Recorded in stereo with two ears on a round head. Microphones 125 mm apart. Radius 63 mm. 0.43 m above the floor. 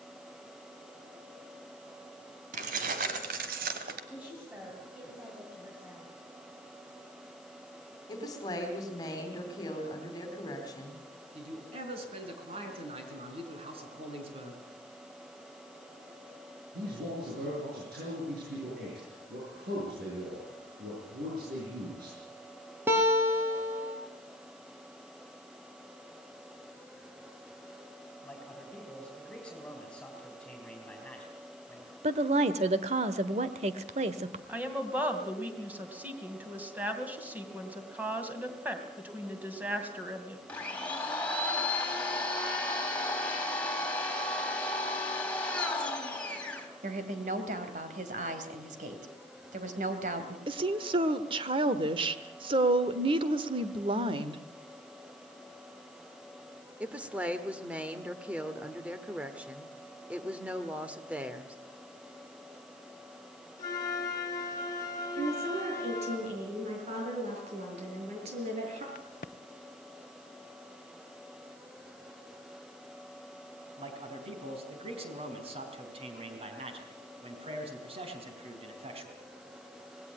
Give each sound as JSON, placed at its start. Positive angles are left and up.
{"t": 2.5, "sound": "keys jangling", "side_deg": -60, "distance_m": 2.5}
{"t": 4.1, "sound": "a woman speaking", "side_deg": -10, "distance_m": 4.0}
{"t": 8.1, "sound": "a woman speaking", "side_deg": 30, "distance_m": 3.5}
{"t": 11.3, "sound": "a man speaking", "side_deg": -40, "distance_m": 4.0}
{"t": 16.7, "sound": "a man speaking", "side_deg": -80, "distance_m": 8.0}
{"t": 22.9, "sound": "a guitar", "side_deg": -15, "distance_m": 3.5}
{"t": 28.2, "sound": "a man speaking", "side_deg": 10, "distance_m": 3.5}
{"t": 32.0, "sound": "a woman speaking", "side_deg": -50, "distance_m": 1.2}
{"t": 34.5, "sound": "a woman speaking", "side_deg": -10, "distance_m": 3.0}
{"t": 40.5, "sound": "a blender", "side_deg": 10, "distance_m": 3.0}
{"t": 46.8, "sound": "a woman speaking", "side_deg": -60, "distance_m": 3.0}
{"t": 50.5, "sound": "a woman speaking", "side_deg": -40, "distance_m": 1.3}
{"t": 56.8, "sound": "a woman speaking", "side_deg": -10, "distance_m": 1.5}
{"t": 63.6, "sound": "a flute", "side_deg": 25, "distance_m": 2.5}
{"t": 65.2, "sound": "a woman speaking", "side_deg": -50, "distance_m": 7.0}
{"t": 69.0, "sound": "a crack", "side_deg": 65, "distance_m": 0.8}
{"t": 73.8, "sound": "a man speaking", "side_deg": -45, "distance_m": 4.0}